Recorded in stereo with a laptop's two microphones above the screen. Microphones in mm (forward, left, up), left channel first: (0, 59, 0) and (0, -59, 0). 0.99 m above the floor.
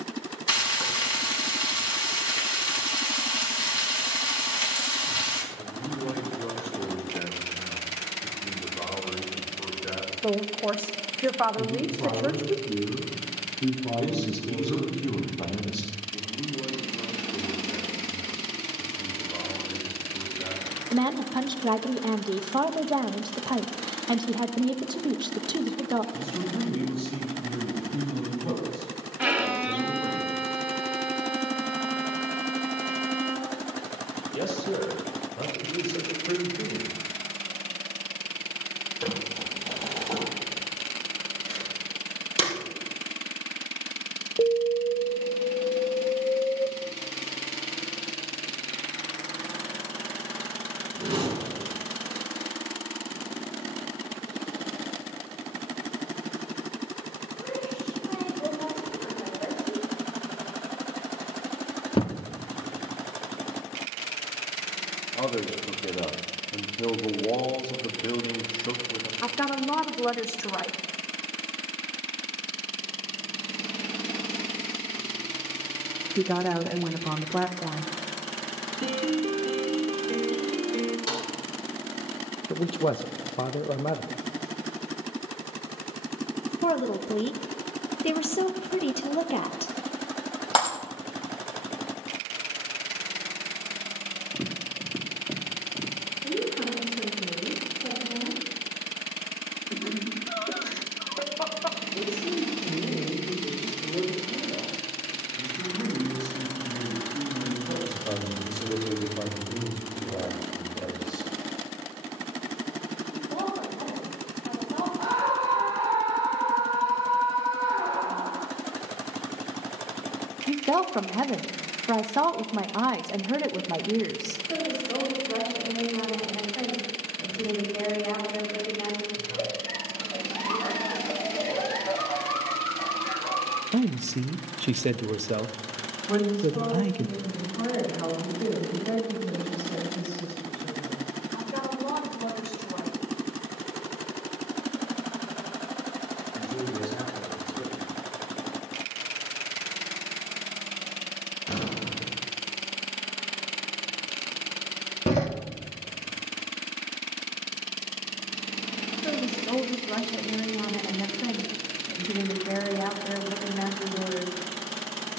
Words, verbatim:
So, of course, Pure Father leads the church with you. The man had punched Raggedy Andy farther down into the pipe, and he had been able to reach the two little dogs. Yes, sir. That is such a pretty thing. Others took it up until the walls of the building shook with a... I've got a lot of letters to write. He got out and went upon the platform. But which was it, father or mother? Poor little Gleek. They were so pretty to look at. You fell from heaven, for I saw it with my eyes and heard it with my ears. So the souls of Gretchen, Ariana, and their friends, including Gary Apter, recognizing the Oh, see, she said to herself, when his so that I can... inquired how he did, he begged of him to send his sister to him. I've got a lot of letters to write. And Julius afterwards, too. So the souls of Gretchen, Ariana, and their friends, including the Gary Apter, Booking Master Ward.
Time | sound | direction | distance
0.5 | frying | 40° left (ahead or behind) | 4.5 m
5.5 | a man speaking | 25° left (ahead or behind) | 2.5 m
10.2 | a woman speaking | 15° right (ahead or behind) | 0.7 m
11.6 | a man speaking | 20° left (ahead or behind) | 3.5 m
14.0 | a man speaking | 60° left (ahead or behind) | 2.5 m
16.1 | a man speaking | 45° left (ahead or behind) | 7.5 m
20.9 | a woman speaking | 40° right (ahead or behind) | 0.9 m
26.1 | a man speaking | 55° left (ahead or behind) | 7.5 m
29.2 | a violin | 10° right (ahead or behind) | 2 m
34.3 | a man speaking | 65° left (ahead or behind) | 3.5 m
39.0 | crumpling | 60° left (ahead or behind) | 4.5 m
44.4 | an alarm | 60° left (ahead or behind) | 0.6 m
50.9 | a whoosh | 45° right (ahead or behind) | 4 m
57.4 | a woman speaking | 40° left (ahead or behind) | 7 m
62.0 | a thud | 50° left (ahead or behind) | 0.7 m
65.2 | a man speaking | 45° left (ahead or behind) | 1.4 m
69.2 | a woman speaking | 20° left (ahead or behind) | 1.2 m
76.2 | a woman speaking | 5° right (ahead or behind) | 0.5 m
78.8 | a piano | 80° right | 1.3 m
81.1 | a snare drum | 40° left (ahead or behind) | 3 m
82.5 | a man speaking | 50° left (ahead or behind) | 0.6 m
86.6 | a woman speaking | 60° left (ahead or behind) | 0.8 m
90.5 | breaking glass | 50° left (ahead or behind) | 4 m
94.3 | tapping | centre (ahead or behind) | 1.6 m
96.2 | a woman speaking | 55° left (ahead or behind) | 7.5 m
99.7 | laughter | 40° left (ahead or behind) | 2.5 m
101.9 | a woman speaking | 55° left (ahead or behind) | 5.5 m
105.4 | a man speaking | 35° left (ahead or behind) | 7 m
107.8 | a man speaking | 35° left (ahead or behind) | 4.5 m
113.1 | a woman speaking | 65° left (ahead or behind) | 5 m
115.0 | a scream | 35° right (ahead or behind) | 1.2 m
120.5 | a woman speaking | 30° right (ahead or behind) | 0.6 m
124.5 | a woman speaking | 20° left (ahead or behind) | 5 m
129.2 | a giggle | 30° left (ahead or behind) | 2.5 m
133.7 | a man speaking | 75° right (ahead or behind) | 0.5 m
136.1 | a woman speaking | 20° left (ahead or behind) | 5 m
141.3 | a woman speaking | 65° left (ahead or behind) | 4.5 m
146.3 | a man speaking | 40° left (ahead or behind) | 3.5 m
151.5 | an explosion | 50° left (ahead or behind) | 1.5 m
155.1 | a door slam | 70° left (ahead or behind) | 1.6 m
159.0 | a woman speaking | 30° left (ahead or behind) | 2.5 m